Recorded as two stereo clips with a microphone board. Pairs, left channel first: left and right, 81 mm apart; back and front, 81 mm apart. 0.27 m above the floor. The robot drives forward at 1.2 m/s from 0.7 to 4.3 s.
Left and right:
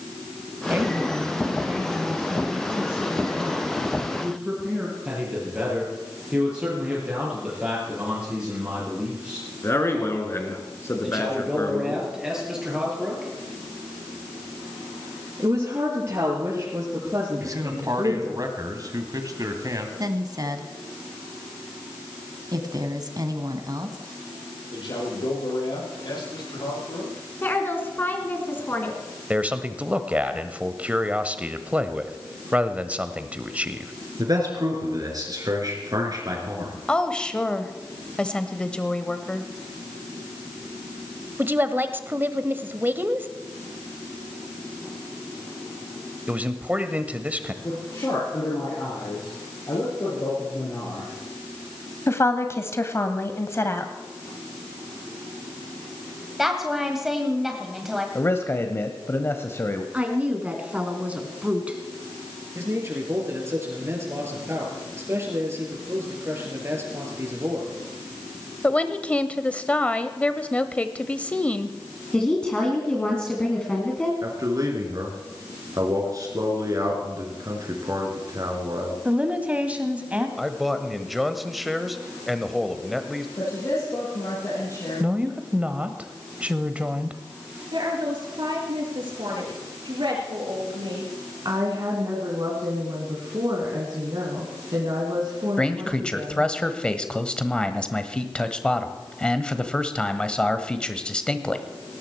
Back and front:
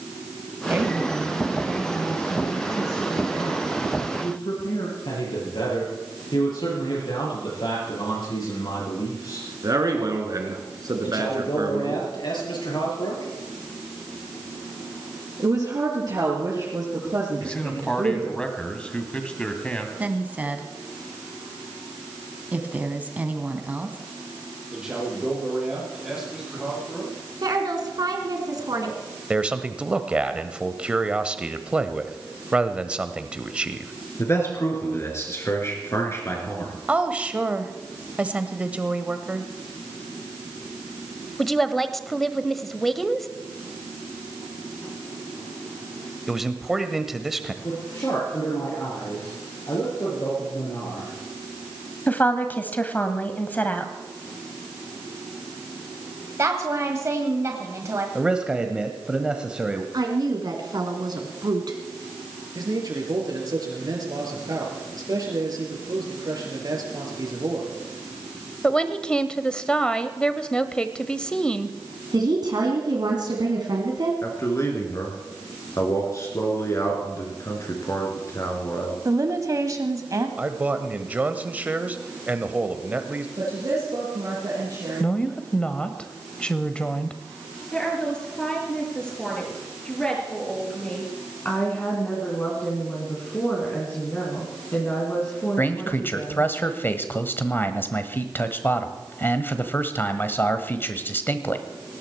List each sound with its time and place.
0.7 s a woman speaking: 40° right, 1.8 m; by 5.0 s 170° right, 4 m
5.0 s a man speaking: 165° right, 7 m
9.6 s a man speaking: 35° left, 3 m
11.0 s a man speaking: 175° right, 7 m
15.4 s a woman speaking: 35° right, 6.5 m
17.4 s a man speaking: 110° right, 2 m
20.0 s a woman speaking: 65° right, 1.8 m
24.7 s a man speaking: 80° left, 9.5 m
27.4 s a woman speaking: 25° left, 3.5 m
29.3 s a man speaking: 55° right, 1.0 m
34.2 s a man speaking: 125° right, 4.5 m
36.9 s a woman speaking: 35° left, 1.1 m
41.4 s a woman speaking: 100° right, 0.9 m
46.3 s a man speaking: 80° right, 1.1 m
47.6 s a man speaking: 135° left, 6.5 m
52.1 s a woman speaking: 125° left, 1.7 m
56.4 s a woman speaking: 5° right, 1.8 m
58.1 s a man speaking: 65° left, 1.2 m
59.9 s a woman speaking: 20° right, 3 m
62.5 s a man speaking: 35° right, 5 m
68.6 s a woman speaking: 125° left, 0.9 m
72.1 s a woman speaking: 10° left, 2.5 m
74.2 s a man speaking: 135° right, 3.5 m
79.0 s a woman speaking: 25° right, 1.9 m
80.4 s a man speaking: 5° right, 1.1 m
83.4 s a woman speaking: 40° left, 8.5 m
85.0 s a woman speaking: 130° right, 1.1 m
87.7 s a woman speaking: 100° right, 5.5 m
91.5 s a woman speaking: 115° right, 3 m
95.6 s a man speaking: 155° left, 1.2 m